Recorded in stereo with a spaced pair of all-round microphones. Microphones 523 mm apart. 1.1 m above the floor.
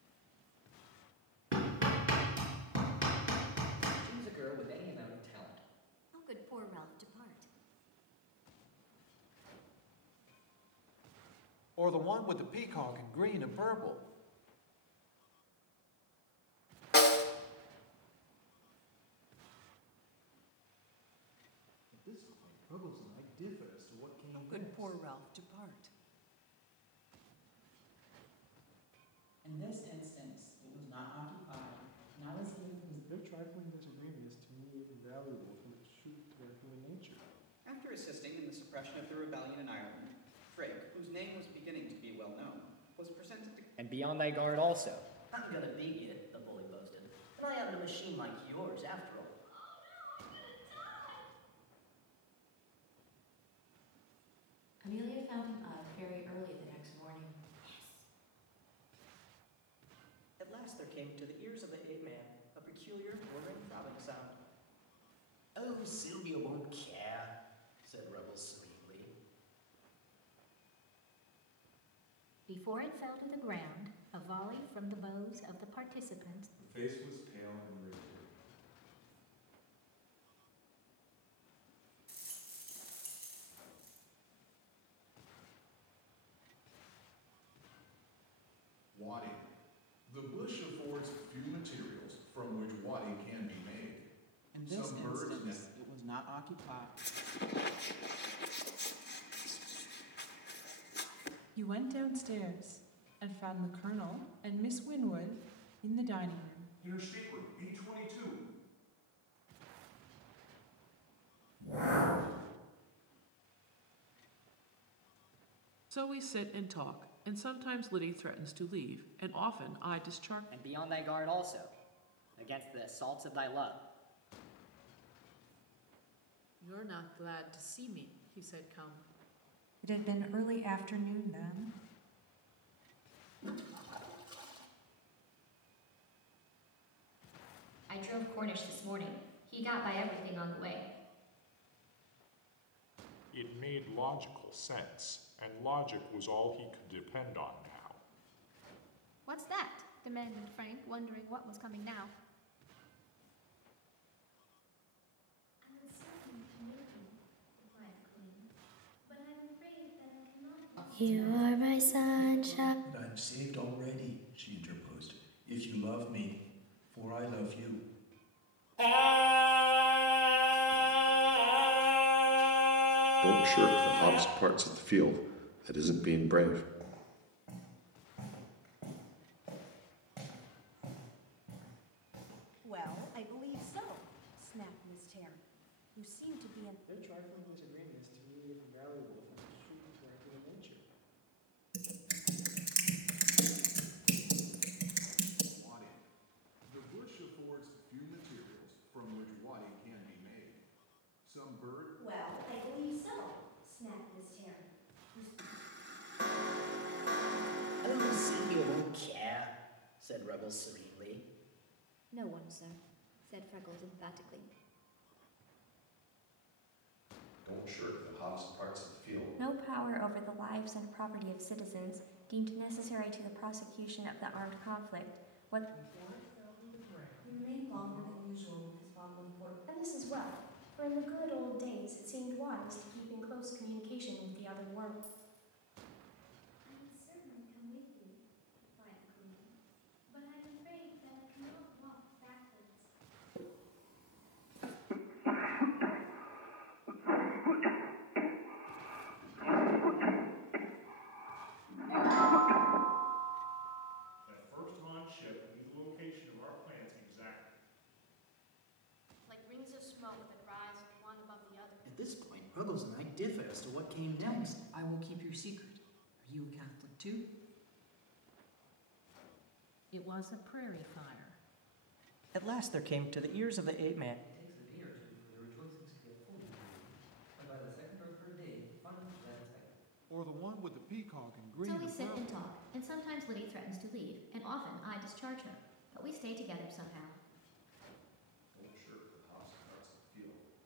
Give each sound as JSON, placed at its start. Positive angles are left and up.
{"t": 1.5, "sound": "hammering", "side_deg": -50, "distance_m": 5.0}
{"t": 4.0, "sound": "a man speaking", "side_deg": -75, "distance_m": 3.5}
{"t": 6.1, "sound": "a woman speaking", "side_deg": -40, "distance_m": 1.2}
{"t": 11.8, "sound": "a man speaking", "side_deg": 55, "distance_m": 0.7}
{"t": 16.9, "sound": "a snare drum", "side_deg": 20, "distance_m": 0.8}
{"t": 21.9, "sound": "a man speaking", "side_deg": -35, "distance_m": 1.3}
{"t": 24.3, "sound": "a woman speaking", "side_deg": -65, "distance_m": 1.0}
{"t": 29.4, "sound": "a woman speaking", "side_deg": -70, "distance_m": 5.0}
{"t": 33.1, "sound": "a man speaking", "side_deg": -55, "distance_m": 1.3}
{"t": 37.6, "sound": "a man speaking", "side_deg": -75, "distance_m": 2.5}
{"t": 43.8, "sound": "a man speaking", "side_deg": -15, "distance_m": 0.6}
{"t": 45.3, "sound": "a man speaking", "side_deg": -65, "distance_m": 2.5}
{"t": 49.4, "sound": "a woman speaking", "side_deg": -65, "distance_m": 7.5}
{"t": 54.8, "sound": "a woman speaking", "side_deg": -35, "distance_m": 5.5}
{"t": 57.6, "sound": "whispering", "side_deg": -25, "distance_m": 1.3}
{"t": 60.4, "sound": "a man speaking", "side_deg": -75, "distance_m": 2.5}
{"t": 65.5, "sound": "a man speaking", "side_deg": -55, "distance_m": 2.5}
{"t": 72.5, "sound": "a woman speaking", "side_deg": -40, "distance_m": 1.1}
{"t": 76.6, "sound": "a man speaking", "side_deg": -35, "distance_m": 6.5}
{"t": 82.1, "sound": "a rattle", "side_deg": -20, "distance_m": 3.5}
{"t": 88.9, "sound": "a man speaking", "side_deg": -40, "distance_m": 4.5}
{"t": 94.5, "sound": "a woman speaking", "side_deg": -50, "distance_m": 1.1}
{"t": 97.0, "sound": "a squeak", "side_deg": 20, "distance_m": 0.7}
{"t": 101.6, "sound": "a woman speaking", "side_deg": -65, "distance_m": 1.0}
{"t": 106.8, "sound": "a man speaking", "side_deg": -70, "distance_m": 6.5}
{"t": 111.6, "sound": "a whoosh", "side_deg": -60, "distance_m": 5.5}
{"t": 115.9, "sound": "a woman speaking", "side_deg": -30, "distance_m": 0.5}
{"t": 120.5, "sound": "a man speaking", "side_deg": -25, "distance_m": 0.8}
{"t": 126.6, "sound": "a woman speaking", "side_deg": -25, "distance_m": 0.9}
{"t": 129.8, "sound": "a woman speaking", "side_deg": -50, "distance_m": 1.1}
{"t": 133.4, "sound": "a toilet flushing", "side_deg": -10, "distance_m": 1.3}
{"t": 137.9, "sound": "a woman speaking", "side_deg": -20, "distance_m": 3.0}
{"t": 143.3, "sound": "a man speaking", "side_deg": 40, "distance_m": 0.8}
{"t": 149.3, "sound": "a woman speaking", "side_deg": -35, "distance_m": 0.8}
{"t": 155.6, "sound": "a woman speaking", "side_deg": -70, "distance_m": 3.5}
{"t": 160.8, "sound": "singing", "side_deg": -40, "distance_m": 0.5}
{"t": 162.8, "sound": "a man speaking", "side_deg": -20, "distance_m": 2.5}
{"t": 168.8, "sound": "singing", "side_deg": -50, "distance_m": 2.0}
{"t": 173.2, "sound": "a man speaking", "side_deg": -20, "distance_m": 0.9}
{"t": 176.8, "sound": "footsteps", "side_deg": -70, "distance_m": 3.0}
{"t": 182.6, "sound": "a woman speaking", "side_deg": -55, "distance_m": 1.0}
{"t": 186.9, "sound": "a man speaking", "side_deg": -75, "distance_m": 3.0}
{"t": 191.7, "sound": "typing on a keyboard", "side_deg": -45, "distance_m": 1.0}
{"t": 195.5, "sound": "a man speaking", "side_deg": -45, "distance_m": 1.5}
{"t": 202.0, "sound": "a woman speaking", "side_deg": -80, "distance_m": 6.0}
{"t": 205.4, "sound": "a chime", "side_deg": -20, "distance_m": 0.9}
{"t": 207.8, "sound": "a man speaking", "side_deg": -75, "distance_m": 2.0}
{"t": 212.1, "sound": "a woman speaking", "side_deg": -15, "distance_m": 1.1}
{"t": 217.4, "sound": "a man speaking", "side_deg": -75, "distance_m": 5.0}
{"t": 219.4, "sound": "a woman speaking", "side_deg": -45, "distance_m": 1.2}
{"t": 225.7, "sound": "a woman speaking", "side_deg": -50, "distance_m": 4.0}
{"t": 227.2, "sound": "a woman speaking", "side_deg": -60, "distance_m": 5.0}
{"t": 229.7, "sound": "a woman speaking", "side_deg": -70, "distance_m": 4.0}
{"t": 235.0, "sound": "a dropped coin", "side_deg": -65, "distance_m": 7.5}
{"t": 236.7, "sound": "a woman speaking", "side_deg": -75, "distance_m": 7.5}
{"t": 243.3, "sound": "footsteps", "side_deg": -5, "distance_m": 1.8}
{"t": 244.9, "sound": "a cough", "side_deg": -65, "distance_m": 1.6}
{"t": 251.9, "sound": "a chime", "side_deg": -50, "distance_m": 5.5}
{"t": 254.3, "sound": "a man speaking", "side_deg": -65, "distance_m": 5.5}
{"t": 259.3, "sound": "a woman speaking", "side_deg": -55, "distance_m": 2.5}
{"t": 261.9, "sound": "a man speaking", "side_deg": -30, "distance_m": 2.0}
{"t": 264.2, "sound": "a woman speaking", "side_deg": -45, "distance_m": 2.0}
{"t": 269.9, "sound": "a woman speaking", "side_deg": 30, "distance_m": 0.8}
{"t": 272.3, "sound": "a man speaking", "side_deg": -50, "distance_m": 0.6}
{"t": 274.2, "sound": "a man speaking", "side_deg": -80, "distance_m": 7.0}
{"t": 280.1, "sound": "a man speaking", "side_deg": -35, "distance_m": 0.5}
{"t": 281.6, "sound": "a woman speaking", "side_deg": -40, "distance_m": 1.9}
{"t": 288.5, "sound": "a man speaking", "side_deg": -60, "distance_m": 5.5}